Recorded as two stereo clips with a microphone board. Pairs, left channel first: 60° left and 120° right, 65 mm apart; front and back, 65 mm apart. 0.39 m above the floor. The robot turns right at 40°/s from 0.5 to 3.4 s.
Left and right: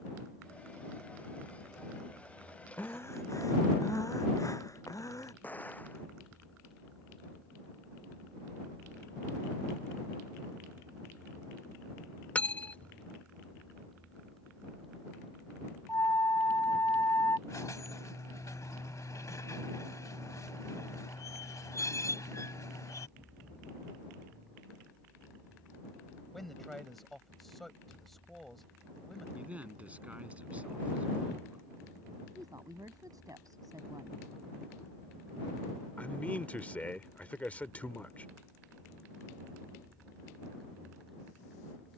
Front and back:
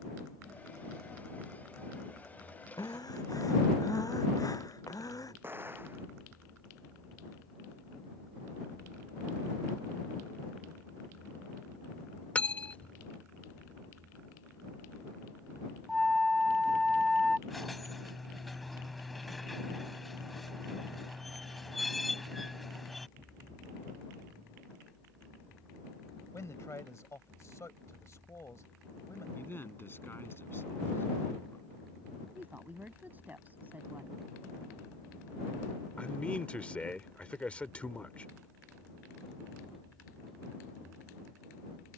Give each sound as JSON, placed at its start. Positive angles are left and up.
{"t": 2.8, "sound": "breathing", "azimuth_deg": 0}
{"t": 5.4, "sound": "an explosion", "azimuth_deg": 125}
{"t": 12.3, "sound": "cutlery clinking", "azimuth_deg": 35}
{"t": 15.9, "sound": "a flute", "azimuth_deg": 90}
{"t": 17.5, "sound": "a squeak", "azimuth_deg": 90}
{"t": 23.2, "sound": "a thud", "azimuth_deg": -165}
{"t": 26.3, "sound": "a man speaking", "azimuth_deg": -25}
{"t": 29.4, "sound": "a man speaking", "azimuth_deg": -50}
{"t": 32.4, "sound": "a woman speaking", "azimuth_deg": -120}
{"t": 36.0, "sound": "a man speaking", "azimuth_deg": 40}